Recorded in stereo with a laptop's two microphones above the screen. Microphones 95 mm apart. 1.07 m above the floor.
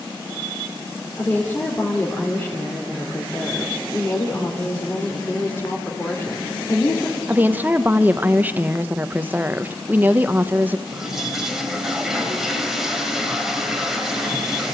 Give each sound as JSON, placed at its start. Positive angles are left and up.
{"t": 1.2, "sound": "a woman speaking", "side_deg": 25, "distance_m": 3.0}
{"t": 7.3, "sound": "a woman speaking", "side_deg": -20, "distance_m": 1.0}
{"t": 10.9, "sound": "a toilet flushing", "side_deg": -5, "distance_m": 1.9}